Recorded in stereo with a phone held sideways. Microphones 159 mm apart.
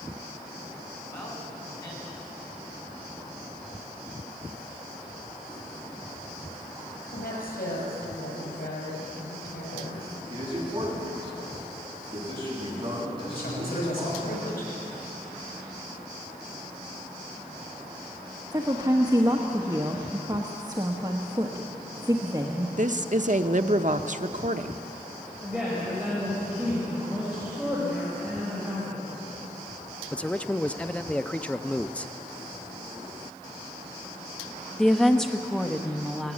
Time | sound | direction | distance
1.1 | a man speaking | 20° left (ahead or behind) | 7 m
7.1 | a woman speaking | 80° left | 6.5 m
10.3 | a man speaking | 30° right (ahead or behind) | 8 m
13.3 | a man speaking | 75° left (ahead or behind) | 6.5 m
18.5 | a woman speaking | 25° right (ahead or behind) | 1.2 m
22.8 | a woman speaking | 50° right (ahead or behind) | 0.8 m
25.4 | a woman speaking | 5° right (ahead or behind) | 5 m
30.1 | a man speaking | 10° left (ahead or behind) | 0.5 m
34.8 | a woman speaking | 5° left (ahead or behind) | 1.1 m